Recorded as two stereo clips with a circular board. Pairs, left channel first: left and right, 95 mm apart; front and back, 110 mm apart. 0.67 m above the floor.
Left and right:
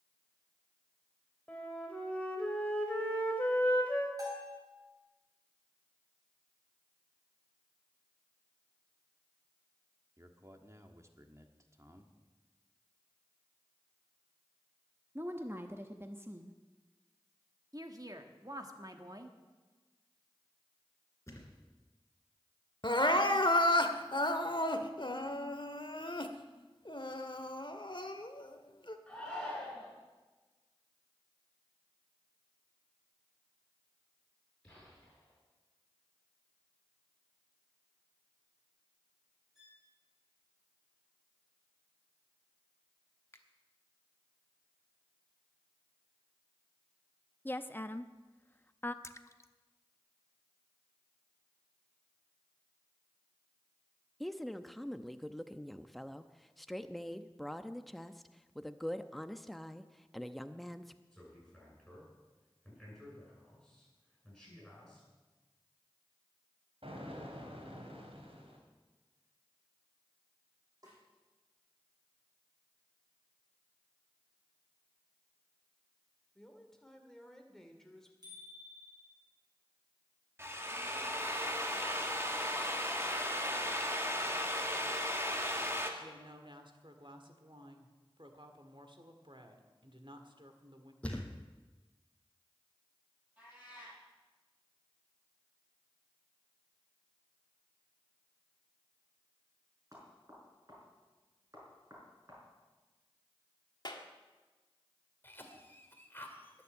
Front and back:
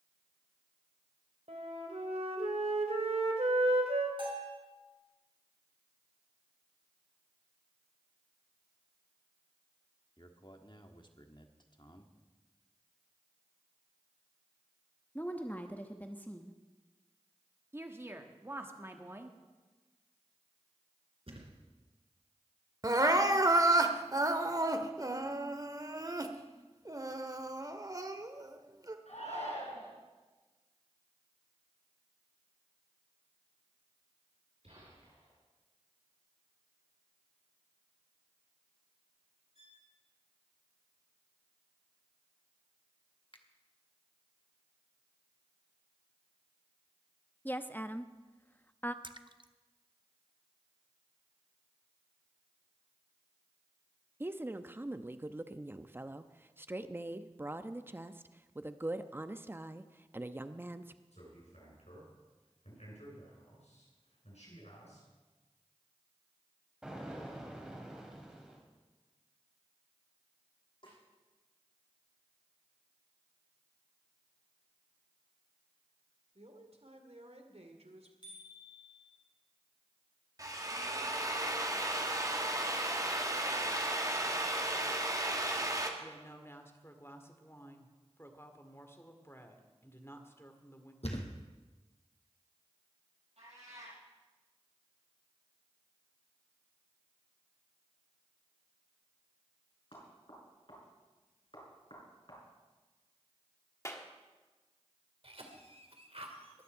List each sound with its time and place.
1.5 s a flute: 165° left, 2 m
4.2 s a bell: 140° right, 3.5 m
10.2 s a man speaking: 35° right, 1.4 m
15.2 s a woman speaking: 60° right, 0.8 m
17.7 s a woman speaking: 120° right, 1.3 m
21.3 s a thud: 150° left, 2.5 m
22.8 s crying: 125° left, 0.9 m
29.1 s a shout: 5° left, 6.5 m
34.6 s a gunshot: 170° left, 9 m
39.5 s a violin: straight ahead, 4 m
43.3 s a finger snap: 30° left, 1.2 m
47.5 s a woman speaking: 50° left, 0.6 m
49.0 s a splash: 145° left, 0.6 m
54.2 s a woman speaking: straight behind, 0.6 m
61.1 s a man speaking: straight ahead, 9.5 m
66.8 s an explosion: 95° right, 3.5 m
70.8 s a snare drum: 40° right, 7 m
76.3 s a man speaking: 175° left, 2.0 m
78.2 s a bicycle bell: 45° right, 5 m
80.4 s a drill: 140° right, 1.5 m
86.0 s a woman speaking: 65° right, 1.8 m
91.0 s a thud: 15° left, 2.0 m
93.4 s a cat meowing: 165° right, 9 m
99.9 s knocking: 35° right, 6 m
103.8 s a clap: 60° left, 1.5 m
105.2 s a cough: 155° left, 2.5 m